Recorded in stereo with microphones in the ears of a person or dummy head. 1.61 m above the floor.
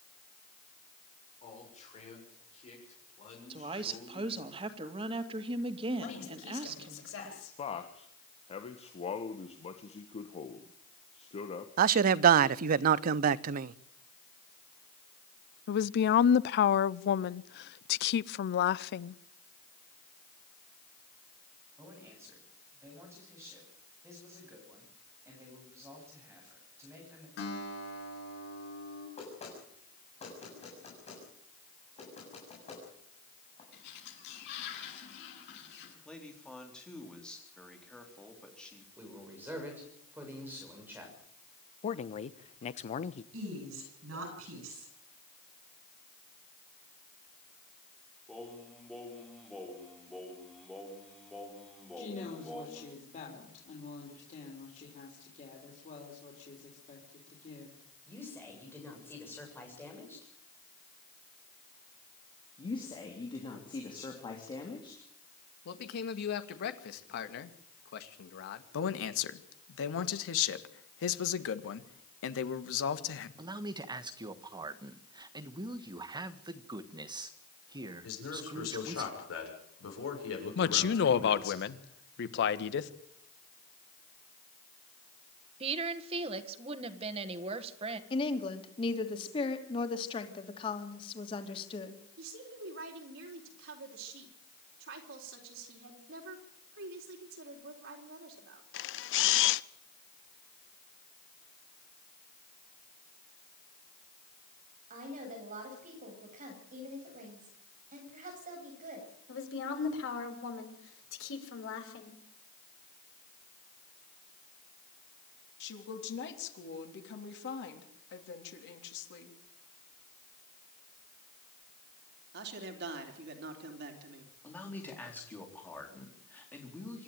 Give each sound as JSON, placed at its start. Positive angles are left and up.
{"t": 1.4, "sound": "a man speaking", "side_deg": 35, "distance_m": 6.5}
{"t": 3.5, "sound": "a woman speaking", "side_deg": -30, "distance_m": 2.0}
{"t": 6.0, "sound": "a woman speaking", "side_deg": 90, "distance_m": 8.0}
{"t": 7.6, "sound": "a man speaking", "side_deg": 30, "distance_m": 1.3}
{"t": 11.8, "sound": "a man speaking", "side_deg": -55, "distance_m": 0.6}
{"t": 15.7, "sound": "a woman speaking", "side_deg": 65, "distance_m": 0.7}
{"t": 21.8, "sound": "a man speaking", "side_deg": -20, "distance_m": 9.5}
{"t": 27.4, "sound": "a guitar", "side_deg": 55, "distance_m": 6.5}
{"t": 29.2, "sound": "knocking", "side_deg": 30, "distance_m": 7.0}
{"t": 33.7, "sound": "a sliding door", "side_deg": 70, "distance_m": 6.5}
{"t": 36.0, "sound": "a man speaking", "side_deg": 0, "distance_m": 3.5}
{"t": 39.0, "sound": "a man speaking", "side_deg": -10, "distance_m": 6.5}
{"t": 41.8, "sound": "a man speaking", "side_deg": 40, "distance_m": 0.9}
{"t": 43.3, "sound": "a woman speaking", "side_deg": -85, "distance_m": 9.5}
{"t": 48.3, "sound": "singing", "side_deg": 0, "distance_m": 4.0}
{"t": 52.0, "sound": "a woman speaking", "side_deg": 50, "distance_m": 4.0}
{"t": 58.1, "sound": "a woman speaking", "side_deg": 10, "distance_m": 7.0}
{"t": 62.6, "sound": "a woman speaking", "side_deg": 20, "distance_m": 3.0}
{"t": 65.7, "sound": "a man speaking", "side_deg": 60, "distance_m": 1.7}
{"t": 68.7, "sound": "a man speaking", "side_deg": 75, "distance_m": 1.5}
{"t": 73.4, "sound": "a man speaking", "side_deg": -30, "distance_m": 1.3}
{"t": 78.0, "sound": "a man speaking", "side_deg": 80, "distance_m": 7.0}
{"t": 80.5, "sound": "a man speaking", "side_deg": 70, "distance_m": 1.4}
{"t": 85.6, "sound": "a woman speaking", "side_deg": -35, "distance_m": 1.8}
{"t": 88.1, "sound": "a woman speaking", "side_deg": 35, "distance_m": 2.5}
{"t": 92.2, "sound": "a woman speaking", "side_deg": -75, "distance_m": 4.0}
{"t": 98.7, "sound": "a camera shutter", "side_deg": 60, "distance_m": 0.6}
{"t": 104.9, "sound": "a woman speaking", "side_deg": -50, "distance_m": 7.5}
{"t": 109.3, "sound": "a woman speaking", "side_deg": 80, "distance_m": 5.0}
{"t": 115.6, "sound": "a woman speaking", "side_deg": 70, "distance_m": 3.5}
{"t": 122.3, "sound": "a man speaking", "side_deg": -60, "distance_m": 3.0}
{"t": 124.4, "sound": "a man speaking", "side_deg": 5, "distance_m": 4.0}